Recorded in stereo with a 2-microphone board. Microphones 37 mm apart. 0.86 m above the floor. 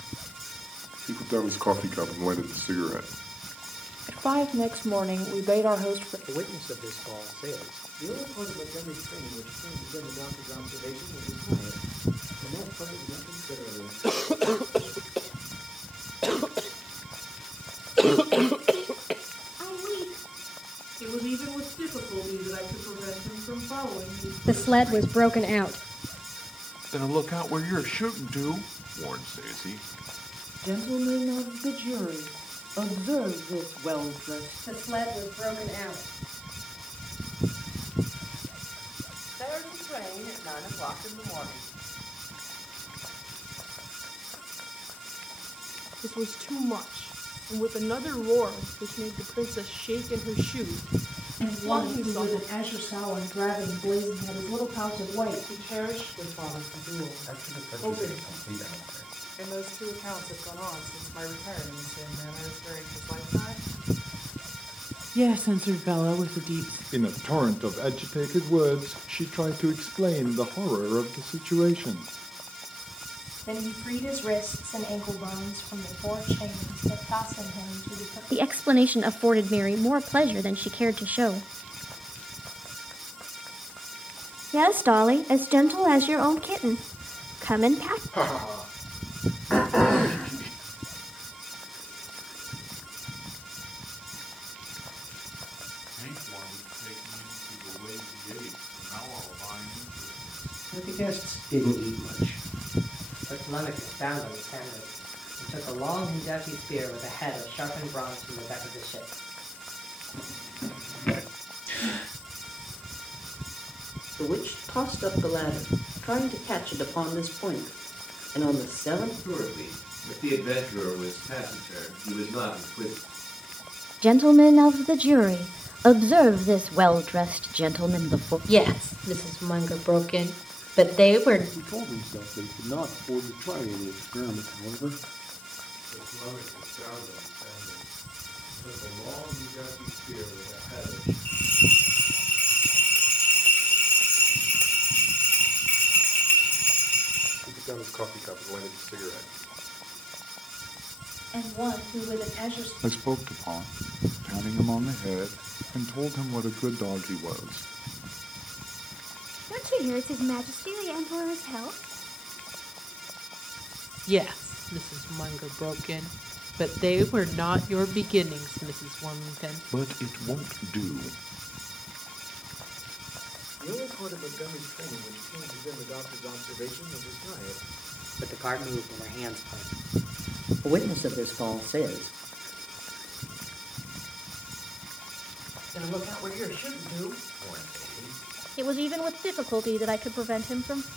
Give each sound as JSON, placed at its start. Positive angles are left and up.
{"t": 1.1, "sound": "a man speaking", "side_deg": -60, "distance_m": 1.6}
{"t": 4.1, "sound": "a woman speaking", "side_deg": -60, "distance_m": 1.5}
{"t": 6.3, "sound": "a man speaking", "side_deg": -25, "distance_m": 2.5}
{"t": 8.0, "sound": "a man speaking", "side_deg": 80, "distance_m": 4.0}
{"t": 14.0, "sound": "a cough", "side_deg": 0, "distance_m": 0.7}
{"t": 19.6, "sound": "a woman speaking", "side_deg": 55, "distance_m": 3.5}
{"t": 21.0, "sound": "a woman speaking", "side_deg": 20, "distance_m": 8.0}
{"t": 24.5, "sound": "a woman speaking", "side_deg": 25, "distance_m": 0.7}
{"t": 26.9, "sound": "a man speaking", "side_deg": 30, "distance_m": 1.1}
{"t": 30.6, "sound": "a woman speaking", "side_deg": -60, "distance_m": 1.8}
{"t": 34.7, "sound": "a woman speaking", "side_deg": 35, "distance_m": 5.5}
{"t": 39.4, "sound": "a woman speaking", "side_deg": 80, "distance_m": 4.5}
{"t": 46.0, "sound": "a woman speaking", "side_deg": -20, "distance_m": 1.3}
{"t": 51.4, "sound": "a woman speaking", "side_deg": 80, "distance_m": 5.5}
{"t": 55.5, "sound": "a woman speaking", "side_deg": 30, "distance_m": 3.5}
{"t": 57.3, "sound": "a man speaking", "side_deg": 60, "distance_m": 4.0}
{"t": 59.4, "sound": "a woman speaking", "side_deg": 55, "distance_m": 3.0}
{"t": 65.2, "sound": "a woman speaking", "side_deg": -45, "distance_m": 0.9}
{"t": 66.9, "sound": "a man speaking", "side_deg": -20, "distance_m": 0.8}
{"t": 73.5, "sound": "a woman speaking", "side_deg": 85, "distance_m": 5.5}
{"t": 78.3, "sound": "a woman speaking", "side_deg": -40, "distance_m": 0.6}
{"t": 84.5, "sound": "a woman speaking", "side_deg": -55, "distance_m": 0.9}
{"t": 88.1, "sound": "laughter", "side_deg": 30, "distance_m": 2.5}
{"t": 89.5, "sound": "throat clearing", "side_deg": 25, "distance_m": 9.0}
{"t": 96.0, "sound": "a man speaking", "side_deg": 35, "distance_m": 6.0}
{"t": 100.7, "sound": "a man speaking", "side_deg": 45, "distance_m": 9.0}
{"t": 103.3, "sound": "a man speaking", "side_deg": 70, "distance_m": 8.5}
{"t": 110.1, "sound": "a drawer", "side_deg": 45, "distance_m": 4.0}
{"t": 111.7, "sound": "a gasp", "side_deg": 75, "distance_m": 6.0}
{"t": 114.2, "sound": "a woman speaking", "side_deg": 75, "distance_m": 3.5}
{"t": 119.2, "sound": "a man speaking", "side_deg": 65, "distance_m": 9.5}
{"t": 124.0, "sound": "a woman speaking", "side_deg": -35, "distance_m": 0.7}
{"t": 128.5, "sound": "a woman speaking", "side_deg": 25, "distance_m": 1.6}
{"t": 131.6, "sound": "a man speaking", "side_deg": 55, "distance_m": 1.6}
{"t": 135.9, "sound": "a man speaking", "side_deg": 40, "distance_m": 8.0}
{"t": 141.2, "sound": "a bell", "side_deg": 70, "distance_m": 4.0}
{"t": 147.5, "sound": "a man speaking", "side_deg": 35, "distance_m": 2.5}
{"t": 151.3, "sound": "a woman speaking", "side_deg": 45, "distance_m": 5.0}
{"t": 152.8, "sound": "a man speaking", "side_deg": -40, "distance_m": 0.8}
{"t": 159.5, "sound": "a woman speaking", "side_deg": -30, "distance_m": 0.9}
{"t": 164.1, "sound": "a woman speaking", "side_deg": -25, "distance_m": 0.7}
{"t": 169.7, "sound": "a man speaking", "side_deg": 35, "distance_m": 0.8}
{"t": 173.6, "sound": "a man speaking", "side_deg": 75, "distance_m": 3.0}
{"t": 178.2, "sound": "a man speaking", "side_deg": -10, "distance_m": 2.0}
{"t": 180.6, "sound": "a man speaking", "side_deg": -60, "distance_m": 1.4}
{"t": 185.7, "sound": "a man speaking", "side_deg": 65, "distance_m": 5.0}
{"t": 188.6, "sound": "a woman speaking", "side_deg": -30, "distance_m": 0.6}